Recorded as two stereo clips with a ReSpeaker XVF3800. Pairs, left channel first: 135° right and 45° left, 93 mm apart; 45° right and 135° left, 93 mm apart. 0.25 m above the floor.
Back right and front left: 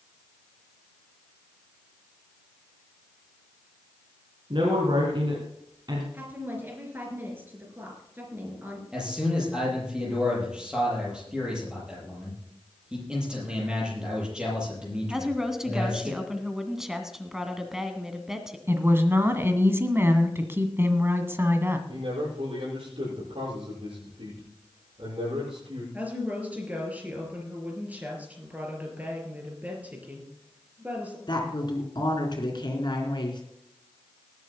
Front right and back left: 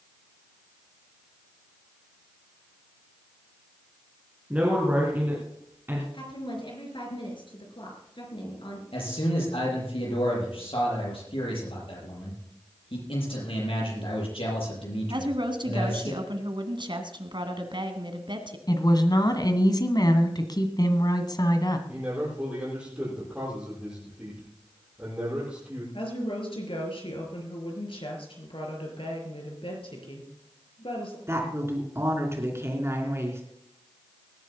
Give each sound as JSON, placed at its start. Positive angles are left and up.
{"t": 4.5, "sound": "a woman speaking", "azimuth_deg": 60, "distance_m": 3.5}
{"t": 6.1, "sound": "a woman speaking", "azimuth_deg": -20, "distance_m": 5.0}
{"t": 8.9, "sound": "a man speaking", "azimuth_deg": -35, "distance_m": 7.5}
{"t": 15.1, "sound": "a woman speaking", "azimuth_deg": 130, "distance_m": 1.9}
{"t": 18.7, "sound": "a woman speaking", "azimuth_deg": -15, "distance_m": 1.7}
{"t": 21.9, "sound": "a man speaking", "azimuth_deg": 60, "distance_m": 7.5}
{"t": 25.9, "sound": "a woman speaking", "azimuth_deg": -30, "distance_m": 5.0}
{"t": 31.3, "sound": "a woman speaking", "azimuth_deg": -165, "distance_m": 3.5}